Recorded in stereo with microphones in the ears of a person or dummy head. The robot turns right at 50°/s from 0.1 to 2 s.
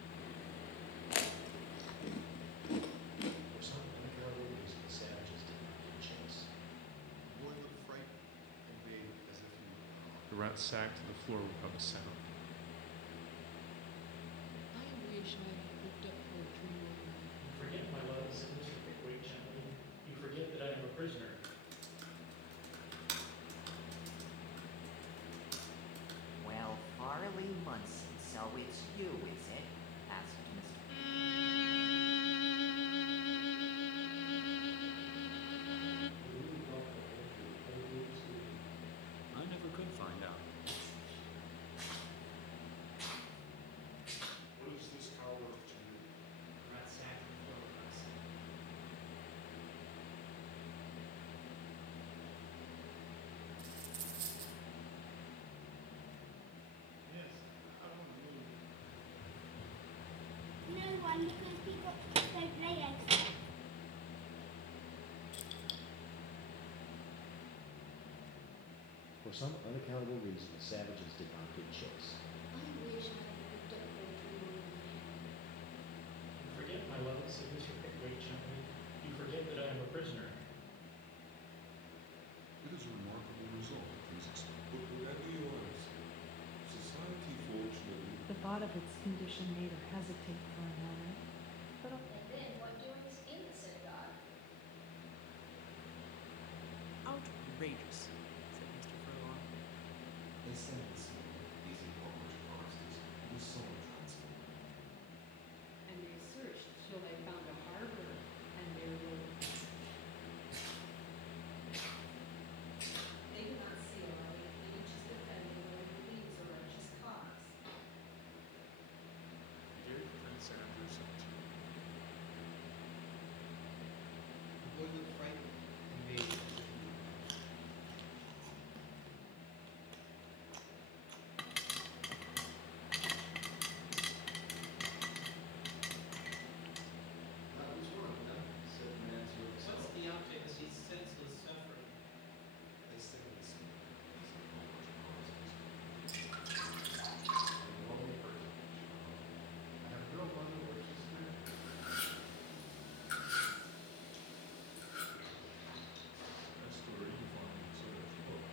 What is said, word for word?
The rat sagged to the floor without a sound. I wish I had looked up poetry more. You forget, my love, said Mister Pickwick gently. You forget that I am a prisoner. Well, Farley Munson, so it's you, is it? Asked Mister I never could find out. What is this cow worth to you? Rat sack and floor of us. Yes, I don't believe it. No one, because people don't lay eggs. For some unaccountable reason, the savages did not give chase. I wish I had looked up poetry more. You forget, my love, said Mister Pickwick gently. You forget that I am a prisoner. It is a remarkable result of these experiments. But whatever your answer, society fortunately... The thought of its condition made her hesitate for a moment. But and then, what doings in the synagogue? Outrageous. They said this morning, these impoverished foresters were soul transported. And they searched till they found a harbor, and there were... They could not see a light, and each is defending whether it leads a righteous cause. He gave Prince Andrew seventeen. The boy looked frightened and made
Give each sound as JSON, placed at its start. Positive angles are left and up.
{"t": 1.1, "sound": "chewing", "side_deg": 35, "distance_m": 0.9}
{"t": 3.5, "sound": "a man speaking", "side_deg": -50, "distance_m": 4.5}
{"t": 7.2, "sound": "a man speaking", "side_deg": -75, "distance_m": 1.8}
{"t": 10.3, "sound": "a man speaking", "side_deg": -55, "distance_m": 0.7}
{"t": 14.7, "sound": "a woman speaking", "side_deg": 55, "distance_m": 1.2}
{"t": 17.4, "sound": "a man speaking", "side_deg": 5, "distance_m": 5.0}
{"t": 21.4, "sound": "typing on a keyboard", "side_deg": -60, "distance_m": 2.5}
{"t": 26.3, "sound": "a man speaking", "side_deg": 15, "distance_m": 1.4}
{"t": 30.9, "sound": "a violin", "side_deg": 55, "distance_m": 0.5}
{"t": 36.2, "sound": "a man speaking", "side_deg": 15, "distance_m": 4.5}
{"t": 39.3, "sound": "a man speaking", "side_deg": 65, "distance_m": 1.1}
{"t": 40.7, "sound": "footsteps", "side_deg": -5, "distance_m": 2.0}
{"t": 44.6, "sound": "a man speaking", "side_deg": 80, "distance_m": 6.0}
{"t": 46.6, "sound": "a man speaking", "side_deg": -40, "distance_m": 5.0}
{"t": 53.6, "sound": "a dropped coin", "side_deg": -70, "distance_m": 5.0}
{"t": 57.1, "sound": "a man speaking", "side_deg": -80, "distance_m": 2.0}
{"t": 58.8, "sound": "footsteps", "side_deg": 60, "distance_m": 5.5}
{"t": 60.6, "sound": "a child speaking", "side_deg": -30, "distance_m": 0.6}
{"t": 65.3, "sound": "keys jangling", "side_deg": 30, "distance_m": 0.6}
{"t": 69.2, "sound": "a man speaking", "side_deg": 30, "distance_m": 1.1}
{"t": 72.5, "sound": "a woman speaking", "side_deg": 20, "distance_m": 4.0}
{"t": 76.4, "sound": "a man speaking", "side_deg": 5, "distance_m": 6.0}
{"t": 82.6, "sound": "a man speaking", "side_deg": -50, "distance_m": 1.6}
{"t": 84.7, "sound": "a man speaking", "side_deg": -35, "distance_m": 1.9}
{"t": 88.3, "sound": "a woman speaking", "side_deg": 5, "distance_m": 0.7}
{"t": 92.1, "sound": "a woman speaking", "side_deg": 10, "distance_m": 7.5}
{"t": 97.0, "sound": "a woman speaking", "side_deg": 65, "distance_m": 0.9}
{"t": 100.4, "sound": "a man speaking", "side_deg": -30, "distance_m": 3.0}
{"t": 105.9, "sound": "a woman speaking", "side_deg": 15, "distance_m": 3.5}
{"t": 109.4, "sound": "footsteps", "side_deg": -35, "distance_m": 1.7}
{"t": 113.3, "sound": "a woman speaking", "side_deg": 30, "distance_m": 5.5}
{"t": 117.6, "sound": "a drawer", "side_deg": 30, "distance_m": 7.5}
{"t": 119.8, "sound": "a man speaking", "side_deg": 85, "distance_m": 1.4}
{"t": 124.6, "sound": "a man speaking", "side_deg": 50, "distance_m": 3.0}
{"t": 126.2, "sound": "chewing", "side_deg": -20, "distance_m": 0.7}
{"t": 131.4, "sound": "a pop", "side_deg": 0, "distance_m": 0.6}
{"t": 137.5, "sound": "a man speaking", "side_deg": 85, "distance_m": 6.0}
{"t": 139.7, "sound": "a man speaking", "side_deg": 80, "distance_m": 7.0}
{"t": 142.9, "sound": "a man speaking", "side_deg": 85, "distance_m": 5.5}
{"t": 146.1, "sound": "dripping", "side_deg": -80, "distance_m": 4.5}
{"t": 147.6, "sound": "a man speaking", "side_deg": -25, "distance_m": 4.5}
{"t": 151.5, "sound": "cutlery clinking", "side_deg": 80, "distance_m": 5.5}
{"t": 155.1, "sound": "a zipper", "side_deg": 75, "distance_m": 7.5}
{"t": 156.6, "sound": "a man speaking", "side_deg": -75, "distance_m": 3.0}